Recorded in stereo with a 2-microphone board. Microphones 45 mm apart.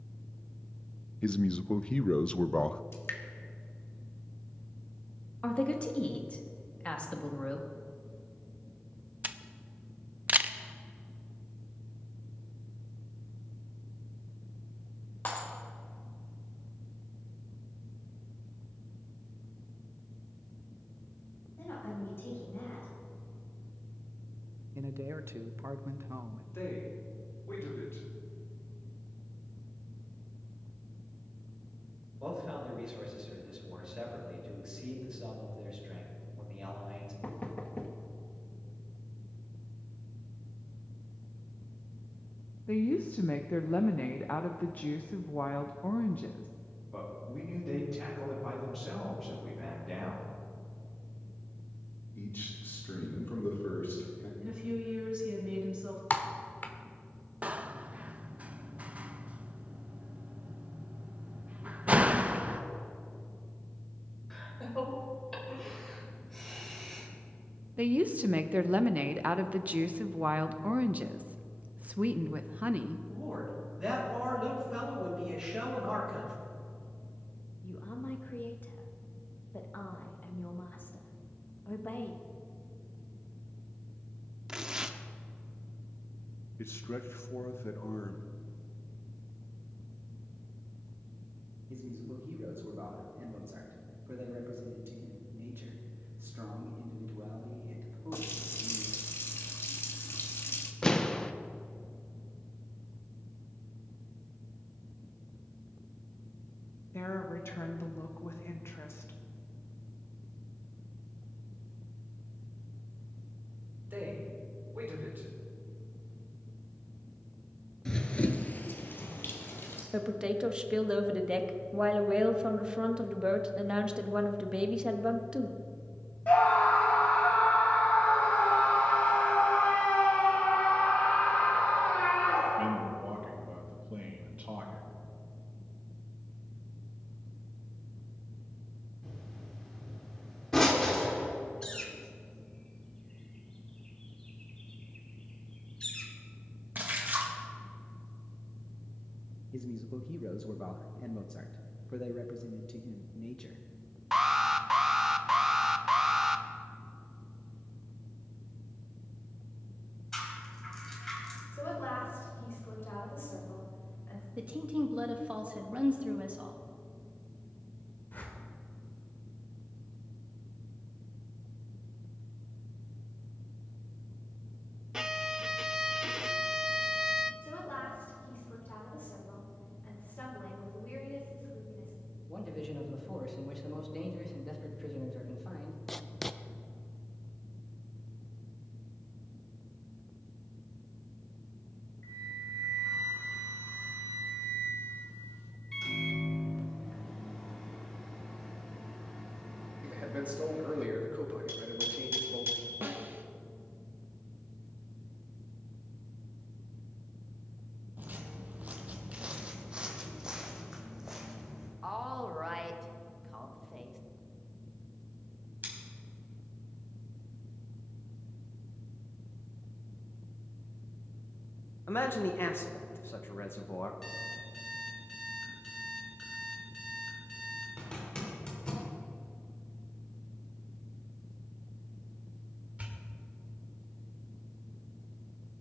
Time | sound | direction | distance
1.2 | a man speaking | 20° left (ahead or behind) | 0.5 m
2.9 | dripping | 70° left (ahead or behind) | 1.4 m
5.4 | a woman speaking | 25° left (ahead or behind) | 1.7 m
9.2 | a camera shutter | 40° right (ahead or behind) | 0.5 m
15.2 | breaking glass | 45° left (ahead or behind) | 3.5 m
21.6 | a woman speaking | 60° left (ahead or behind) | 6.5 m
24.8 | a man speaking | 85° right | 0.6 m
26.5 | a man speaking | 75° left (ahead or behind) | 3 m
32.2 | a man speaking | 20° right (ahead or behind) | 4.5 m
37.2 | knocking | 30° left (ahead or behind) | 1.4 m
42.7 | a woman speaking | 45° left (ahead or behind) | 0.6 m
46.9 | a man speaking | centre (ahead or behind) | 3 m
52.1 | a man speaking | 60° left (ahead or behind) | 3.5 m
54.4 | a woman speaking | 25° right (ahead or behind) | 5.5 m
56.1 | typing on a keyboard | 45° left (ahead or behind) | 1.2 m
57.4 | a door slam | 30° right (ahead or behind) | 0.6 m
64.3 | laughter | 10° left (ahead or behind) | 4 m
67.8 | a woman speaking | 35° right (ahead or behind) | 0.8 m
73.1 | a man speaking | 15° right (ahead or behind) | 6 m
77.6 | a woman speaking | 45° left (ahead or behind) | 1.5 m
84.5 | tearing paper | 15° right (ahead or behind) | 0.8 m
86.6 | a man speaking | 70° left (ahead or behind) | 1.0 m
91.7 | a man speaking | 65° right (ahead or behind) | 3.5 m
98.1 | a running tap | 65° left (ahead or behind) | 1.0 m
100.8 | an explosion | 15° left (ahead or behind) | 0.8 m
106.9 | a woman speaking | 80° left | 1.2 m
113.9 | a man speaking | 50° right (ahead or behind) | 4.5 m
117.8 | running footsteps | 10° left (ahead or behind) | 1.2 m
119.9 | a woman speaking | 25° right (ahead or behind) | 1.1 m
126.3 | a scream | 40° left (ahead or behind) | 1.0 m
132.6 | a man speaking | 40° right (ahead or behind) | 2 m
139.0 | a pop | 10° left (ahead or behind) | 3.5 m
141.6 | a bird | 20° left (ahead or behind) | 1.8 m
146.8 | a splash | 45° right (ahead or behind) | 1.9 m
149.5 | a man speaking | 20° left (ahead or behind) | 0.8 m
154.1 | an alarm | 10° right (ahead or behind) | 0.8 m
160.1 | a rattle | 5° left (ahead or behind) | 3.5 m
161.5 | a woman speaking | 65° left (ahead or behind) | 4.5 m
164.4 | a woman speaking | 35° right (ahead or behind) | 1.7 m
168.1 | a whoosh | 50° left (ahead or behind) | 2 m
174.9 | a violin | 15° right (ahead or behind) | 0.5 m
177.4 | a woman speaking | 45° left (ahead or behind) | 4 m
182.3 | a man speaking | 5° left (ahead or behind) | 2 m
185.9 | writing | 5° left (ahead or behind) | 0.5 m
192.0 | a flute | 70° left (ahead or behind) | 1.6 m
195.7 | a microwave | 10° left (ahead or behind) | 3 m
199.8 | a man speaking | 35° right (ahead or behind) | 2.5 m
201.5 | a bicycle bell | 60° right (ahead or behind) | 5.5 m
202.8 | a snare drum | 50° right (ahead or behind) | 1.1 m
208.0 | footsteps | 45° right (ahead or behind) | 1.6 m
211.8 | a woman speaking | 5° right (ahead or behind) | 1.4 m
215.6 | scissors | 45° right (ahead or behind) | 4 m
221.9 | a man speaking | 65° left (ahead or behind) | 1.3 m
224.0 | an alarm clock | 5° left (ahead or behind) | 5 m
227.8 | a zipper | 20° left (ahead or behind) | 3.5 m
232.8 | a pop | 35° right (ahead or behind) | 2.5 m